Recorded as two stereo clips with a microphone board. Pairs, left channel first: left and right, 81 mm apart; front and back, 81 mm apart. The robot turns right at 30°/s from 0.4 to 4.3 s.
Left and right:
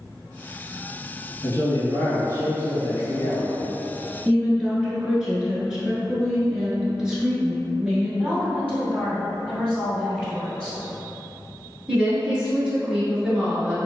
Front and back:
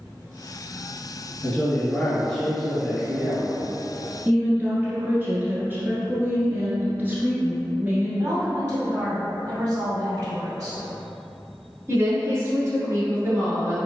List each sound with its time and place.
1.4 s a man speaking: 50° left, 1.3 m; by 3.6 s 115° left, 1.3 m
4.2 s a woman speaking: 160° right, 1.2 m
8.2 s a woman speaking: 165° left, 1.3 m
11.9 s a woman speaking: 165° right, 1.7 m